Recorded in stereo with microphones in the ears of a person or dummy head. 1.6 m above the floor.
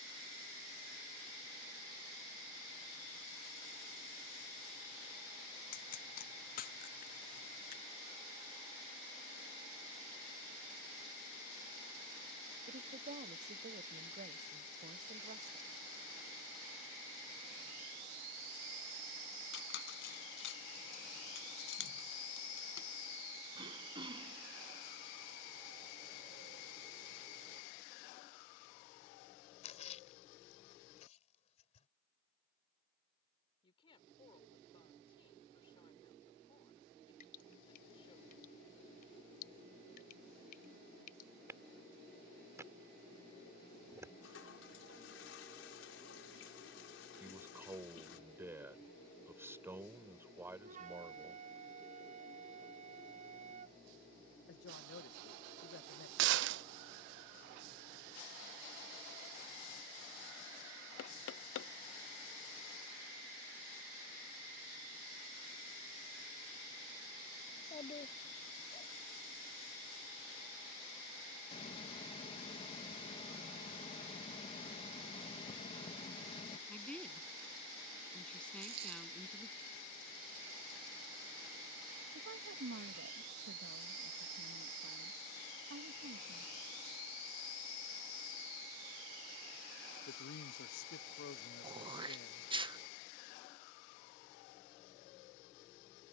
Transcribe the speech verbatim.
It is began with civility and grace, and force and rustic. You can't quarrel with Fontaine for showing him the pawn. Show him. He was cold and dead, of stone as white as marble. As John noticed, he recollected. Aduh. I did, and she sank down into the... If I had Margaret, said Dolly, after ten minutes' silence, I would thank you. The greens are stiff frozen as they stand.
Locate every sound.
5.7 s a pop: 45° left (ahead or behind)
12.7 s a woman speaking: 45° right (ahead or behind)
19.5 s a squeak: 80° left
23.6 s throat clearing: 35° right (ahead or behind)
29.6 s a splash: 45° left (ahead or behind)
33.6 s a woman speaking: 25° left (ahead or behind)
37.2 s dripping: 55° left (ahead or behind)
41.5 s a clap: 20° right (ahead or behind)
44.2 s a toilet flushing: 75° left (ahead or behind)
47.2 s a man speaking: 20° right (ahead or behind)
50.6 s a flute: 50° right (ahead or behind)
54.5 s a woman speaking: 65° left (ahead or behind)
56.2 s a gunshot: 70° right (ahead or behind)
61.0 s knocking: 70° left (ahead or behind)
67.5 s a child speaking: 40° left (ahead or behind)
71.5 s a hiss: 35° left (ahead or behind)
76.7 s a woman speaking: 5° left (ahead or behind)
78.6 s a dropped coin: 30° right (ahead or behind)
82.2 s a woman speaking: 80° right
90.1 s a man speaking: 75° left (ahead or behind)
91.6 s throat clearing: 30° right (ahead or behind)